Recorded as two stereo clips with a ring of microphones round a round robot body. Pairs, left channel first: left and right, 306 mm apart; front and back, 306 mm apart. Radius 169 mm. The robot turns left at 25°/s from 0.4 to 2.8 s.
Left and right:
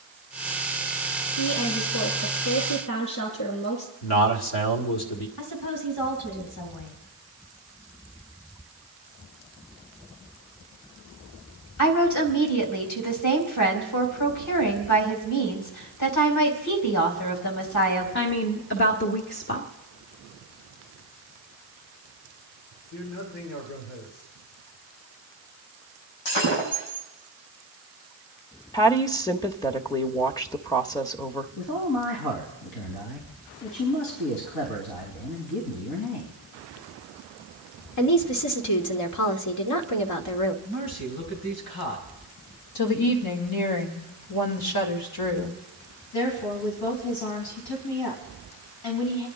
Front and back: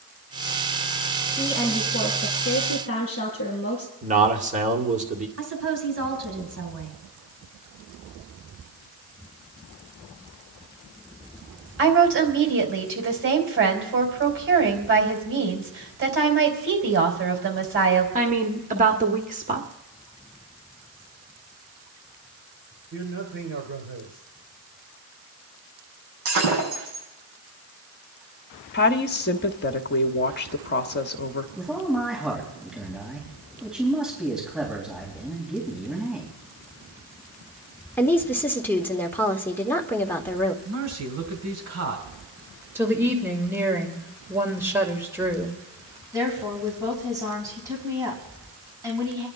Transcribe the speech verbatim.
He and his horse had scarcely found shelter amongst. Not a sound was to be. I suppose he's altered in some way. I wrote immediately to the same friend for procuring by his means that I might see the author of the Messiah. I mean, about the weak spot. Do nothing, our brothers. Patty sympathetically watched the process over. With all my heart, returned I, but you must be as clever as I've been and give me your name. And these vicissitudes in their policy did not bring about their ruin. Mercy, look at these cops. Till the evening nearing, one the shutters drew. Therefore, with both his arms he took me up, and when he had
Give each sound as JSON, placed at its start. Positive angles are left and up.
{"t": 1.4, "sound": "a woman speaking", "azimuth_deg": 85, "distance_m": 8.0}
{"t": 4.0, "sound": "a man speaking", "azimuth_deg": 115, "distance_m": 2.0}
{"t": 5.4, "sound": "a woman speaking", "azimuth_deg": 140, "distance_m": 4.5}
{"t": 11.8, "sound": "a woman speaking", "azimuth_deg": 130, "distance_m": 3.5}
{"t": 18.1, "sound": "a woman speaking", "azimuth_deg": 125, "distance_m": 1.6}
{"t": 22.9, "sound": "a man speaking", "azimuth_deg": 130, "distance_m": 2.5}
{"t": 26.2, "sound": "breaking glass", "azimuth_deg": 135, "distance_m": 8.0}
{"t": 28.7, "sound": "a woman speaking", "azimuth_deg": 20, "distance_m": 1.1}
{"t": 31.6, "sound": "a man speaking", "azimuth_deg": 90, "distance_m": 3.5}
{"t": 38.0, "sound": "a woman speaking", "azimuth_deg": 85, "distance_m": 1.8}
{"t": 40.6, "sound": "a man speaking", "azimuth_deg": 140, "distance_m": 4.0}
{"t": 42.8, "sound": "a woman speaking", "azimuth_deg": 100, "distance_m": 2.5}
{"t": 46.1, "sound": "a woman speaking", "azimuth_deg": 100, "distance_m": 4.5}